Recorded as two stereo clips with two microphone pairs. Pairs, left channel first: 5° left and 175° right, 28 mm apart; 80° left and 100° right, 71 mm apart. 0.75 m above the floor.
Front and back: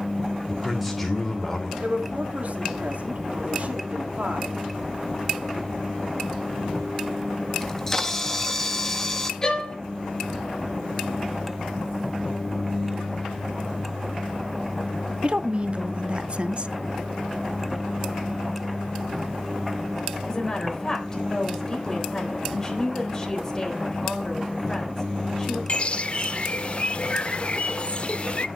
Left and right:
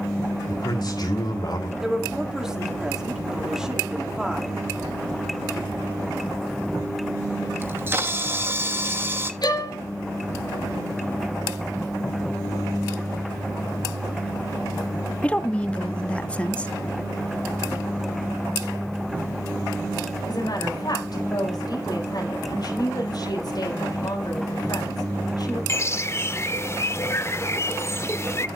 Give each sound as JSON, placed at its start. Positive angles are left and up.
{"t": 0.5, "sound": "a man speaking", "azimuth_deg": 90, "distance_m": 3.0}
{"t": 1.8, "sound": "a woman speaking", "azimuth_deg": 180, "distance_m": 1.8}
{"t": 7.6, "sound": "a camera shutter", "azimuth_deg": -70, "distance_m": 1.1}
{"t": 9.4, "sound": "a violin", "azimuth_deg": 70, "distance_m": 3.5}
{"t": 15.2, "sound": "a woman speaking", "azimuth_deg": 150, "distance_m": 0.7}
{"t": 20.3, "sound": "a woman speaking", "azimuth_deg": 75, "distance_m": 3.5}
{"t": 25.7, "sound": "a bird", "azimuth_deg": 40, "distance_m": 0.5}